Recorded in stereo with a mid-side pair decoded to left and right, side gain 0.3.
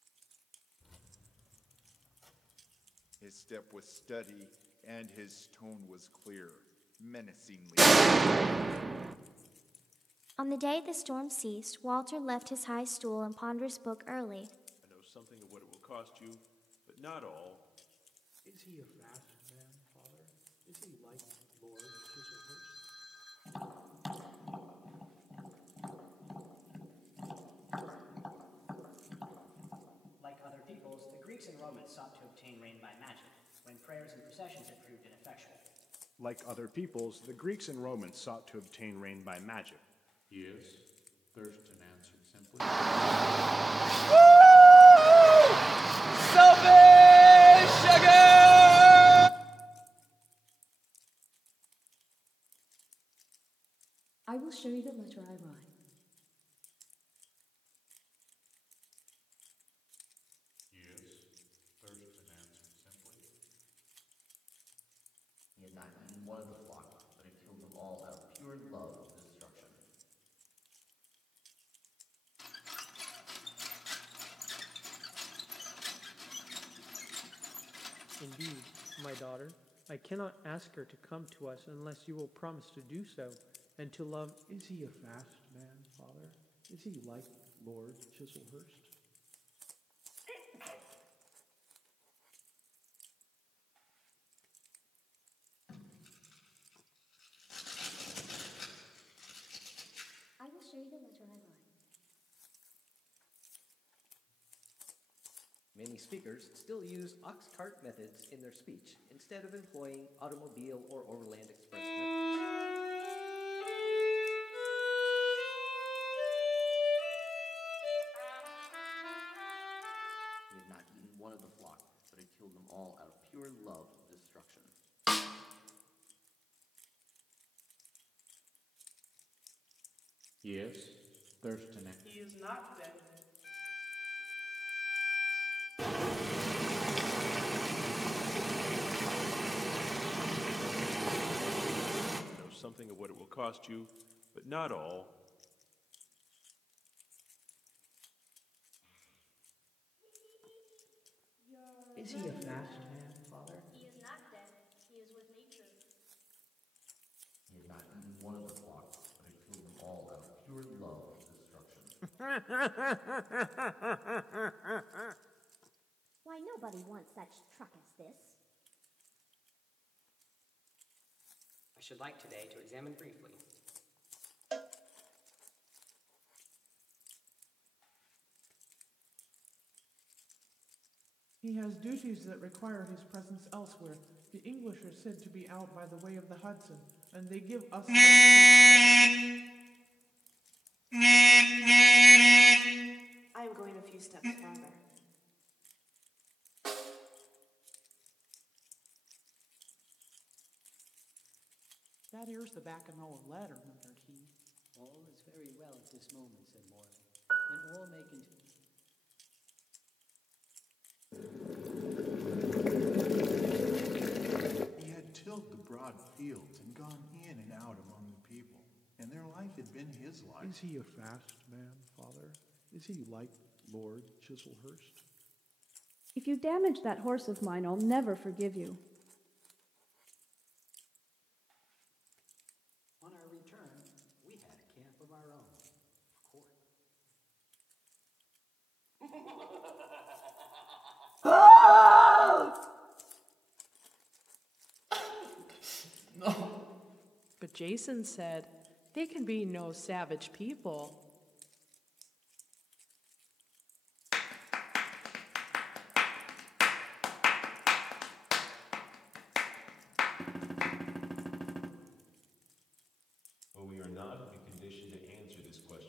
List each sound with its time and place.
0.8 s keys jangling: 15° left, 2.5 m
3.2 s a man speaking: 30° left, 0.9 m
7.8 s a door slam: 45° right, 0.9 m
10.4 s a woman speaking: straight ahead, 0.8 m
14.8 s a man speaking: 60° left, 1.2 m
18.4 s a man speaking: straight ahead, 3 m
21.8 s a phone ringing: 65° left, 4 m
23.4 s tapping: 15° left, 6.5 m
30.2 s a man speaking: 65° left, 5.5 m
36.2 s a man speaking: 30° left, 0.6 m
40.3 s a man speaking: 60° left, 2 m
42.6 s a shout: 35° right, 0.6 m
54.3 s a woman speaking: straight ahead, 1.8 m
60.7 s a man speaking: 20° left, 6 m
65.6 s a man speaking: 65° left, 6 m
72.4 s a squeak: 30° left, 1.3 m
78.2 s a woman speaking: 5° left, 0.6 m
84.5 s a man speaking: 45° right, 1.1 m
90.3 s a sneeze: 15° right, 3.5 m
95.7 s tape being pulled: 70° left, 6 m
100.4 s a woman speaking: 20° left, 3 m
105.8 s a man speaking: 40° left, 1.2 m
111.7 s a violin: 65° left, 4 m
118.1 s a trumpet: 40° left, 5.5 m
120.5 s a man speaking: 35° left, 1.8 m
125.1 s a snare drum: 20° left, 1.3 m
130.4 s a man speaking: 45° right, 1.3 m
132.0 s a woman speaking: 15° left, 6 m
133.4 s a violin: 50° left, 5 m
135.8 s boiling: 25° right, 2 m
142.3 s a man speaking: 35° left, 0.9 m
148.8 s a child speaking: 70° left, 4.5 m
151.9 s a man speaking: 40° left, 5 m
153.7 s a woman speaking: 50° left, 5.5 m
157.5 s a man speaking: 65° left, 6.5 m
162.0 s laughter: 10° left, 0.8 m
166.2 s a woman speaking: 50° right, 0.8 m
171.8 s a man speaking: straight ahead, 3 m
174.5 s a cowbell: 45° right, 0.6 m
181.4 s a woman speaking: 55° right, 1.2 m
187.9 s a car horn: 10° right, 3 m
193.3 s a woman speaking: 25° left, 3.5 m
196.7 s a snare drum: 70° right, 1.4 m
202.1 s a woman speaking: 5° right, 1.5 m
204.8 s a man speaking: 10° left, 2.5 m
207.3 s a piano: 65° right, 2.5 m
211.1 s boiling: 45° left, 1.0 m
214.8 s a man speaking: 20° left, 3 m
220.4 s a man speaking: 20° right, 0.8 m
226.2 s a woman speaking: 20° right, 0.5 m
233.0 s a man speaking: 50° left, 3.5 m
239.0 s laughter: 60° right, 2.5 m
241.2 s a scream: 15° right, 0.6 m
244.9 s crying: 50° right, 2.5 m
247.4 s a woman speaking: 5° right, 1.1 m
254.1 s a clap: 65° left, 0.9 m
260.2 s a gunshot: 15° right, 1.8 m
263.5 s a man speaking: 60° left, 6 m